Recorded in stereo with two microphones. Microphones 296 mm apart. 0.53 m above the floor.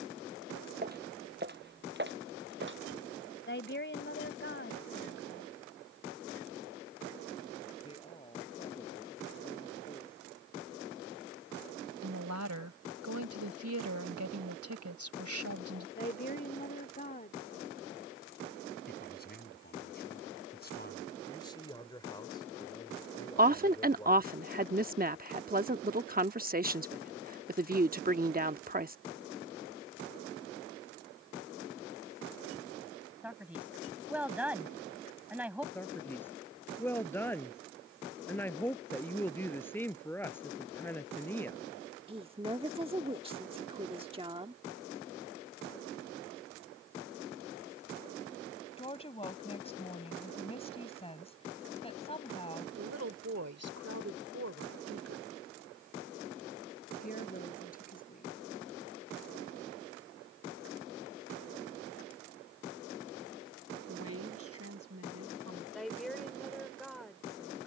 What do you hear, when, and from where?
0.8 s footsteps: 30° right (ahead or behind); by 2.8 s 40° right (ahead or behind)
3.5 s a woman speaking: 40° left (ahead or behind)
7.8 s a man speaking: 20° left (ahead or behind)
12.0 s a woman speaking: 70° right (ahead or behind)
16.0 s a woman speaking: 30° left (ahead or behind)
18.9 s a man speaking: 35° left (ahead or behind)
21.3 s a man speaking: 15° left (ahead or behind)
23.4 s a woman speaking: 30° right (ahead or behind)
33.2 s a man speaking: 5° right (ahead or behind)
35.8 s a man speaking: 5° left (ahead or behind)
42.1 s a woman speaking: 20° right (ahead or behind)
48.8 s a woman speaking: 20° left (ahead or behind)
52.8 s a woman speaking: 55° right (ahead or behind)
57.0 s a woman speaking: 30° left (ahead or behind)
63.9 s a woman speaking: 55° right (ahead or behind)
65.7 s a woman speaking: centre (ahead or behind)